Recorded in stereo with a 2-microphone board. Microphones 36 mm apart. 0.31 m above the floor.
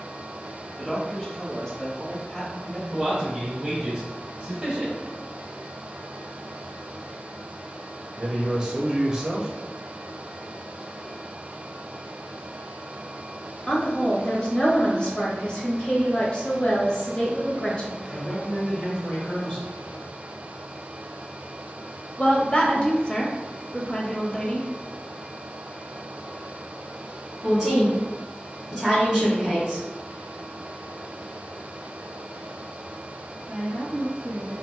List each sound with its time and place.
0.8 s a woman speaking: 15° left (ahead or behind), 1.0 m
2.9 s a man speaking: 15° right (ahead or behind), 1.6 m
8.2 s a man speaking: 20° right (ahead or behind), 0.9 m
13.7 s a woman speaking: 25° left (ahead or behind), 0.9 m
18.0 s a man speaking: 20° left (ahead or behind), 1.6 m
22.2 s a woman speaking: 30° left (ahead or behind), 1.0 m
27.4 s a woman speaking: 5° right (ahead or behind), 1.6 m
33.5 s a woman speaking: 20° left (ahead or behind), 1.8 m